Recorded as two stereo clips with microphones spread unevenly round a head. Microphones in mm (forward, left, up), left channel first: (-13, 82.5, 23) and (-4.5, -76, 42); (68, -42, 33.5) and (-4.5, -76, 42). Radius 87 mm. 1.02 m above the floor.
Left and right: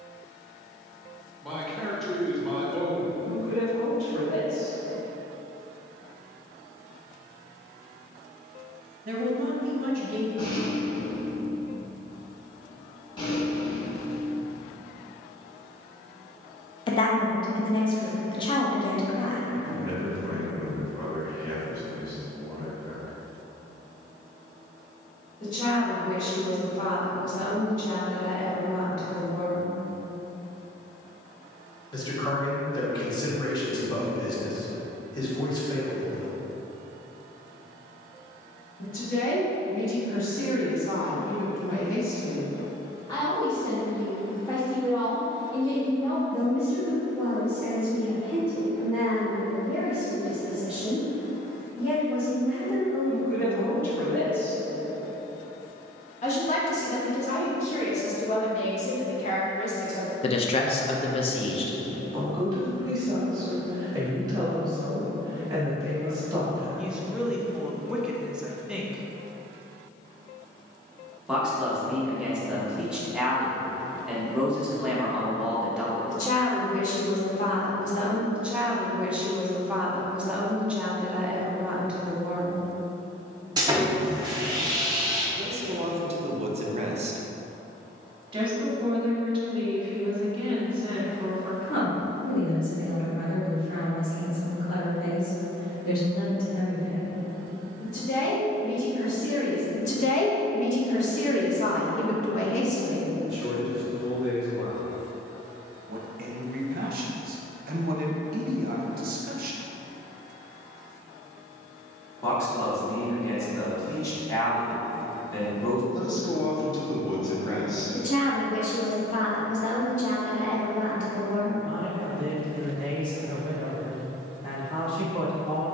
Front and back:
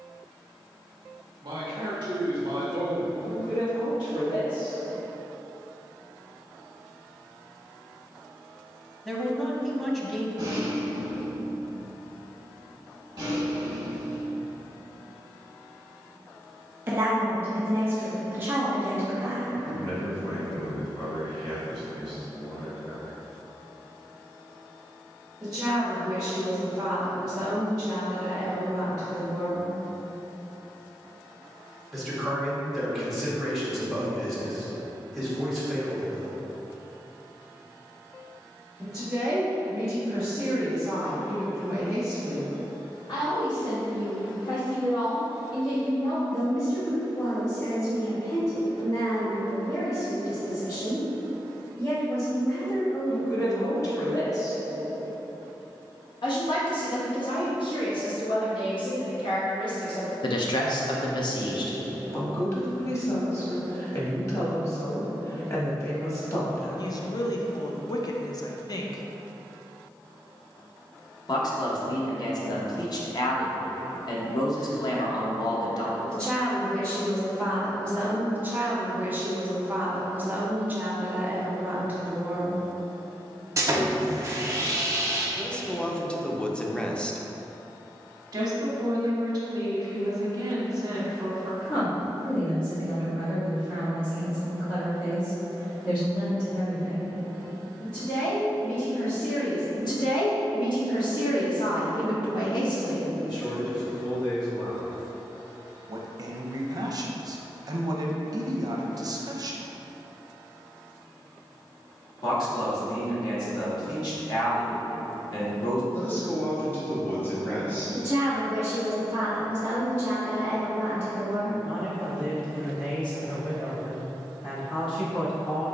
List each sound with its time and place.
1.4 s a man speaking: straight behind, 1.1 m
3.2 s a woman speaking: 50° left, 1.9 m
9.1 s a man speaking: 60° right, 0.8 m
10.4 s a rattle: 150° left, 1.3 m
16.9 s a woman speaking: 140° left, 0.5 m
19.5 s a man speaking: 35° left, 1.9 m
25.4 s a woman speaking: 120° left, 1.8 m
31.9 s a man speaking: 110° left, 0.9 m
38.8 s a woman speaking: 125° left, 1.3 m
43.1 s a woman speaking: 30° left, 1.8 m
46.3 s a woman speaking: straight ahead, 1.4 m
53.1 s a woman speaking: 25° left, 1.0 m
56.2 s a woman speaking: 50° left, 1.0 m
60.2 s a man speaking: 45° left, 0.5 m
62.1 s a woman speaking: 20° right, 1.4 m
66.8 s a woman speaking: straight ahead, 0.5 m
71.3 s a man speaking: straight ahead, 0.8 m
76.1 s a woman speaking: 95° left, 1.3 m
78.3 s a woman speaking: 175° right, 0.7 m
83.6 s sawing: 140° right, 0.8 m
85.4 s a man speaking: 45° right, 0.5 m
88.3 s a woman speaking: 140° right, 1.0 m
91.6 s a woman speaking: 65° left, 1.7 m
97.8 s a woman speaking: 75° left, 1.7 m
99.7 s a woman speaking: 55° left, 0.8 m
103.2 s a man speaking: 5° left, 1.7 m
105.9 s a man speaking: 115° right, 0.6 m
112.2 s a man speaking: 30° left, 1.2 m
115.9 s a man speaking: 60° left, 0.7 m
117.9 s a woman speaking: 130° left, 1.1 m
121.6 s a man speaking: 35° left, 1.3 m